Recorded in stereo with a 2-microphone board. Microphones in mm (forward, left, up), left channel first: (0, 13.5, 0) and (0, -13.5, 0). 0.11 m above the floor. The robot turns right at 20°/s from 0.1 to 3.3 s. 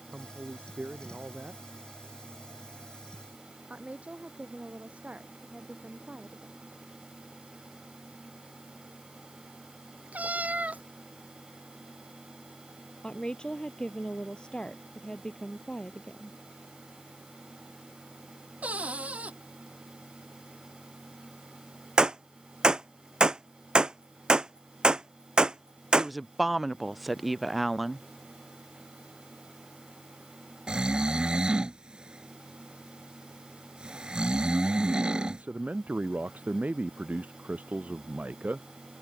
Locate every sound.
0.1 s a man speaking: 75° right (ahead or behind); by 1.6 s 70° right (ahead or behind)
3.7 s a woman speaking: 55° right (ahead or behind)
10.1 s a cat meowing: 70° right (ahead or behind)
13.0 s a woman speaking: 35° left (ahead or behind)
18.6 s a cupboard door: 60° right (ahead or behind)
22.0 s a gunshot: 30° right (ahead or behind)
26.0 s a woman speaking: 5° right (ahead or behind)
30.7 s snoring: 35° right (ahead or behind)
35.3 s a man speaking: 75° right (ahead or behind)